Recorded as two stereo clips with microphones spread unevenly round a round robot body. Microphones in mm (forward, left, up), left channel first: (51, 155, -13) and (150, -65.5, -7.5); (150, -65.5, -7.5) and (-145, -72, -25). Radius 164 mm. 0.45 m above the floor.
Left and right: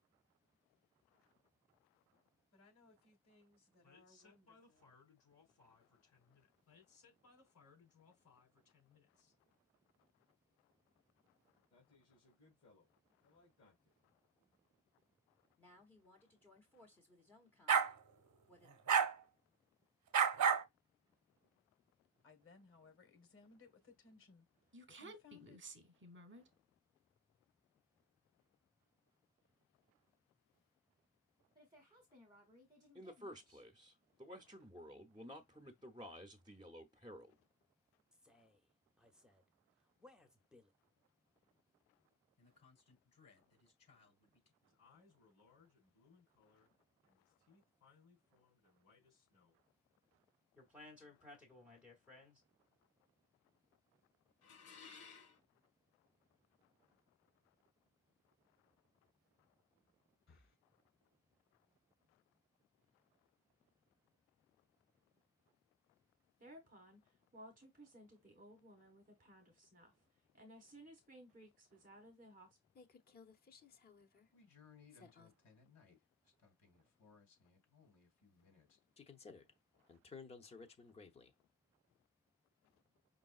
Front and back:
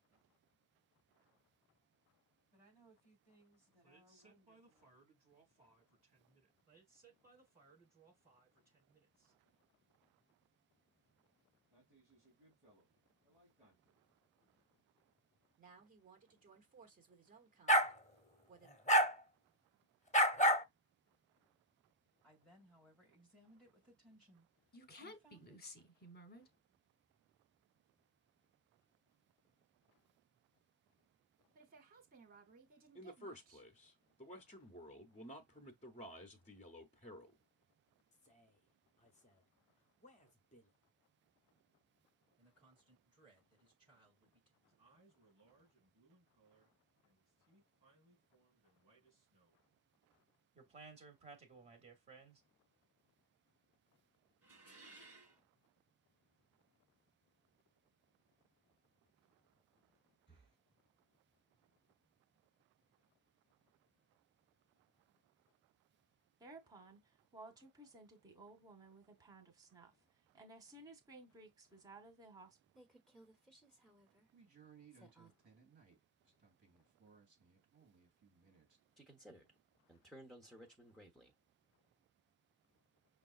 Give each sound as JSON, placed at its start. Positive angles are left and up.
{"t": 2.5, "sound": "a woman speaking", "azimuth_deg": 100, "distance_m": 3.0}
{"t": 3.8, "sound": "a man speaking", "azimuth_deg": 115, "distance_m": 3.5}
{"t": 6.7, "sound": "a man speaking", "azimuth_deg": 100, "distance_m": 3.5}
{"t": 11.7, "sound": "a man speaking", "azimuth_deg": 95, "distance_m": 2.5}
{"t": 15.6, "sound": "a woman speaking", "azimuth_deg": -175, "distance_m": 1.2}
{"t": 17.7, "sound": "a dog barking", "azimuth_deg": -70, "distance_m": 0.7}
{"t": 22.2, "sound": "a woman speaking", "azimuth_deg": 90, "distance_m": 1.8}
{"t": 24.7, "sound": "a woman speaking", "azimuth_deg": -50, "distance_m": 1.1}
{"t": 31.6, "sound": "a woman speaking", "azimuth_deg": -140, "distance_m": 1.3}
{"t": 33.0, "sound": "a man speaking", "azimuth_deg": -25, "distance_m": 0.7}
{"t": 38.1, "sound": "a man speaking", "azimuth_deg": 20, "distance_m": 0.8}
{"t": 42.4, "sound": "a man speaking", "azimuth_deg": 105, "distance_m": 4.5}
{"t": 44.6, "sound": "a man speaking", "azimuth_deg": 105, "distance_m": 4.0}
{"t": 50.5, "sound": "a man speaking", "azimuth_deg": -150, "distance_m": 1.4}
{"t": 54.4, "sound": "dishes clattering", "azimuth_deg": 95, "distance_m": 3.0}
{"t": 60.3, "sound": "breathing", "azimuth_deg": 75, "distance_m": 2.5}
{"t": 66.4, "sound": "a woman speaking", "azimuth_deg": -110, "distance_m": 1.0}
{"t": 72.8, "sound": "a woman speaking", "azimuth_deg": 95, "distance_m": 0.9}
{"t": 74.3, "sound": "a man speaking", "azimuth_deg": 120, "distance_m": 2.5}
{"t": 79.0, "sound": "a man speaking", "azimuth_deg": 95, "distance_m": 0.8}